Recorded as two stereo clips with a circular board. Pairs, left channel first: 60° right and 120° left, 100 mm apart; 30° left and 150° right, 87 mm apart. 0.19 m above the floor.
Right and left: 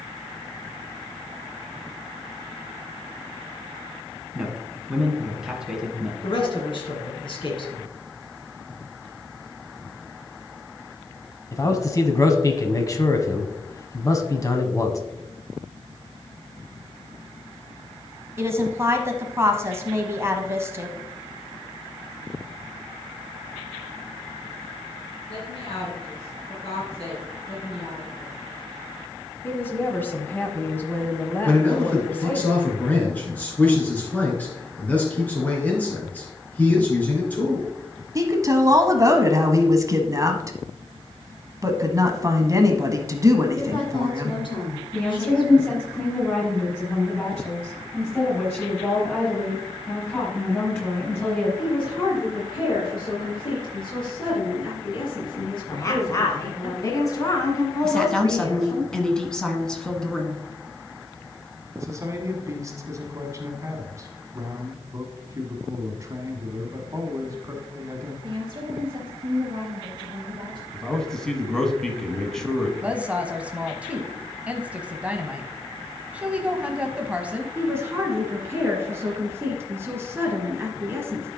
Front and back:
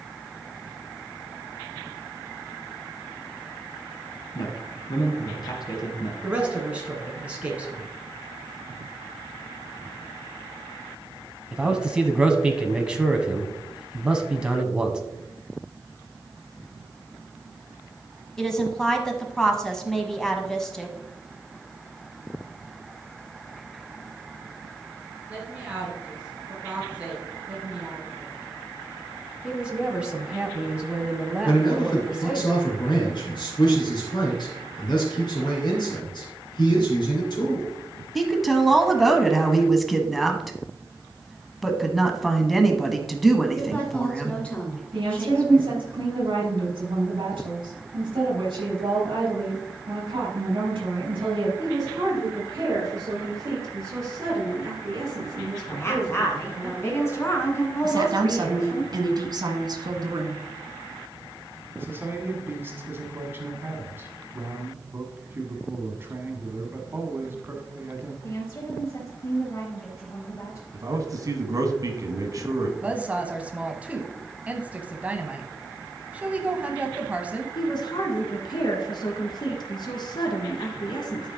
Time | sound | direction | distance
4.3 | a man speaking | 40° left | 1.7 m
6.2 | a man speaking | 75° right | 2 m
11.5 | a man speaking | 75° right | 1.1 m
18.4 | a woman speaking | 110° left | 1.0 m
25.3 | a woman speaking | 75° right | 4 m
29.4 | a woman speaking | 90° right | 1.2 m
31.4 | a man speaking | 15° left | 3 m
38.1 | a woman speaking | 120° left | 1.1 m
43.5 | a woman speaking | 40° right | 2.5 m
44.9 | a woman speaking | 130° right | 4.5 m
51.6 | a woman speaking | 100° right | 4.5 m
55.7 | a woman speaking | 15° right | 2 m
57.8 | a woman speaking | 140° right | 1.4 m
61.8 | a man speaking | 160° left | 1.2 m
68.2 | a woman speaking | 80° left | 3 m
70.7 | a man speaking | 145° right | 1.3 m
72.8 | a woman speaking | 170° left | 1.0 m
77.5 | a woman speaking | 55° left | 2.0 m